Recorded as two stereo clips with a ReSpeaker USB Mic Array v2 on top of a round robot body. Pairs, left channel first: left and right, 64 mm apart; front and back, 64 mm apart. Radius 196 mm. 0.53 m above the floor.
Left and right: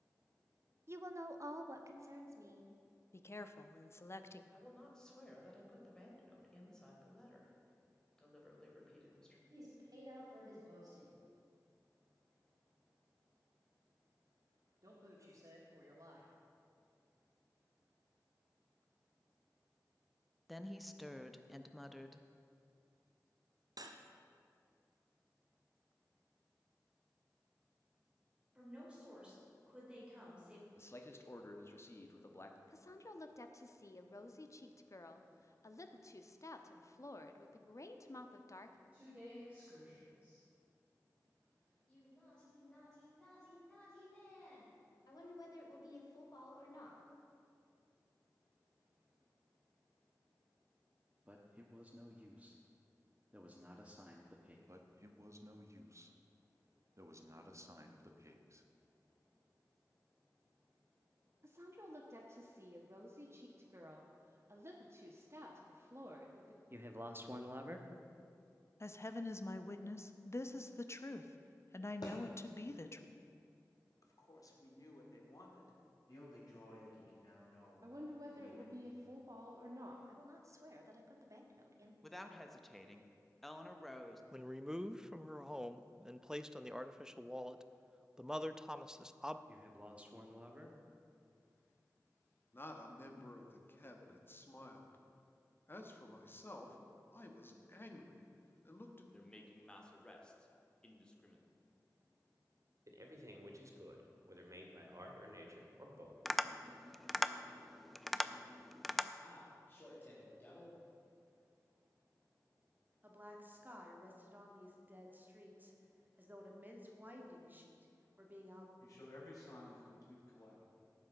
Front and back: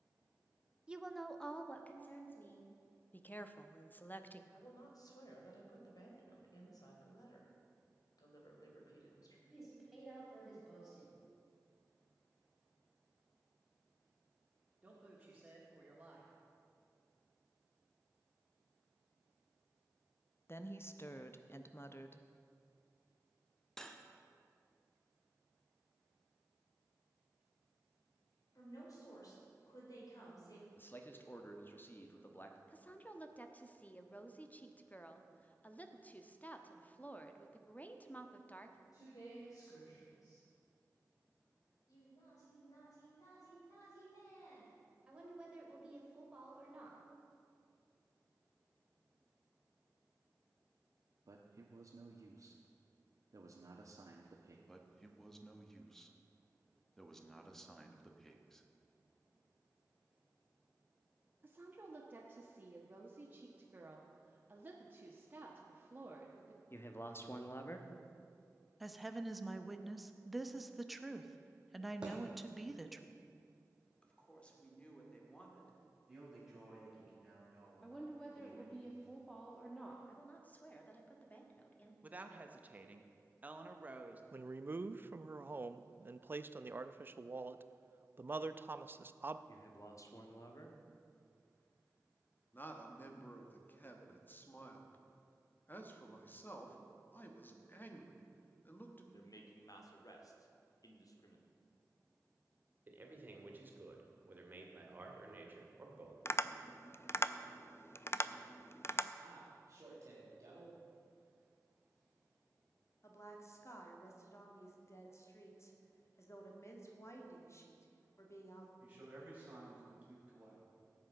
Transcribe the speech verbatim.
You will know all what concerns me. Be careful in selecting. I will not swear that I put the banknote inside the letter, deliberately repeated Mister He's paid out for his boasting. Don't move, she said, or your life. Then he stirred and muttered. From no source could they come save... The slightest order was received with a black... Cassandra looked up to see a rosy-cheeked girl, a little too stout and florid, with a great mop of dark... Two-day excursions. You naughty, naughty, naughty, naughty man! I wonder whether it will be a full ball or not. But it was no use. There was not a sign of the pig. But it was no use. There was not a sign of the pigs. Cassandra looked up to see a rosy-cheeked girl, a little too stout and florid, with a... You have lost one lover? As heaven is my witness, this is the truth, and I know it to be the truth. Of course we knew what they wanted. The only joy we now know... I wonder whether it will be a full ball or not. I will not swear that I put the banknote in... Without hesitating, Eleanor rose. When removed from her home and placed on the artificial wallet, the mother Thomas's ob... You have lost one lover? Not a member of the cabinet smiled. As for myself, I was angry and looked at... They're making mass arrests indiscriminately. In everything which is good, whether made by art or nature, or both. Ah, short-tempered devil. A black sky rested on these dead streets, as though an immense wiping sheet were being out... You show every sign of complete collapse.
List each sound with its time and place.
0.9 s a woman speaking: 115° right, 0.9 m; by 2.7 s 50° right, 2 m
3.1 s a woman speaking: 55° left, 0.9 m
4.5 s a woman speaking: 10° left, 2.5 m
9.5 s a woman speaking: 75° right, 3.5 m
14.8 s a man speaking: 105° right, 1.9 m
20.5 s a woman speaking: straight ahead, 0.8 m
23.8 s cutlery clinking: 80° right, 1.0 m
28.6 s a woman speaking: 15° right, 3.5 m
30.8 s a man speaking: 50° left, 1.3 m
32.7 s a woman speaking: 60° left, 1.1 m
38.9 s a woman speaking: 20° right, 3 m
41.9 s a woman speaking: 10° left, 3.5 m
45.1 s a woman speaking: 110° left, 2.5 m
51.3 s a man speaking: 160° right, 1.2 m
54.7 s a man speaking: 85° right, 1.4 m
61.4 s a woman speaking: 125° right, 1.4 m
66.7 s a man speaking: 40° right, 1.3 m
68.8 s a woman speaking: 90° left, 1.0 m
72.0 s a thud: 105° left, 2 m
74.0 s a woman speaking: 70° left, 2 m
76.1 s a man speaking: 95° left, 5.5 m
77.8 s a woman speaking: 80° right, 1.3 m
80.1 s a woman speaking: 60° right, 1.8 m
82.0 s a woman speaking: 175° left, 1.2 m
84.3 s a man speaking: 165° right, 0.7 m
89.5 s a man speaking: 20° right, 1.6 m
92.5 s a man speaking: 50° left, 1.6 m
99.1 s a man speaking: 15° left, 1.7 m
102.9 s a man speaking: 125° right, 2 m
106.2 s tapping: 5° left, 0.6 m
109.2 s a man speaking: 145° left, 3 m
113.0 s a woman speaking: 30° right, 1.9 m
118.8 s a man speaking: 120° left, 4.5 m